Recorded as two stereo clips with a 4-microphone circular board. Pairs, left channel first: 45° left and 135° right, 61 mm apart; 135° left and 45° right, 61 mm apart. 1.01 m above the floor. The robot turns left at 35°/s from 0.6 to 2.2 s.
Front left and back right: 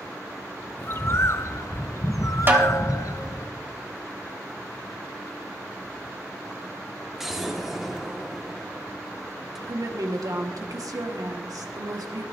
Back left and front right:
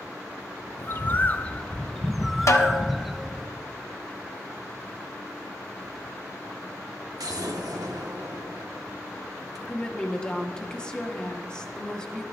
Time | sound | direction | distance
0.8 | a bird | 90° left | 0.5 m
2.5 | a snare drum | 170° left | 1.4 m
7.2 | an explosion | 50° right | 1.7 m
9.7 | a woman speaking | 150° right | 1.6 m